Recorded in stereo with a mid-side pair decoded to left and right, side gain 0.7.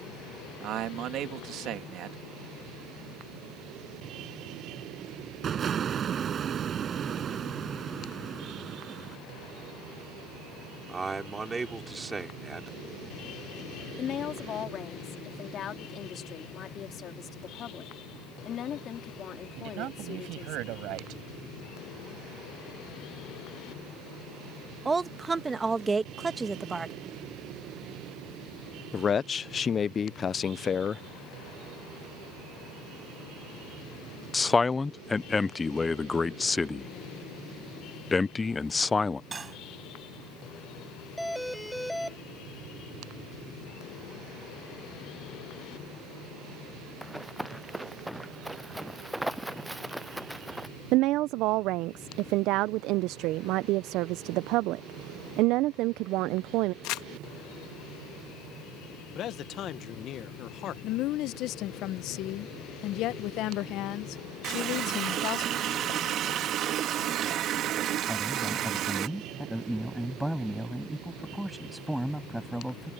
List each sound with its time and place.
0.6 s a man speaking: 50° right
5.4 s an explosion: 35° right
10.9 s a man speaking: 20° right
14.0 s a woman speaking: 45° left
19.6 s a man speaking: 60° right
24.9 s a woman speaking: 20° right
28.9 s a man speaking: 30° left
34.3 s a man speaking: 20° left
39.3 s cutlery clinking: 20° right
41.2 s a doorbell: 5° left
47.0 s running footsteps: 5° right
50.9 s a woman speaking: 60° right
56.8 s crumpling: 65° left
59.1 s a man speaking: 45° left
60.8 s a woman speaking: 55° left
64.4 s a running tap: 50° right
68.1 s a man speaking: 5° right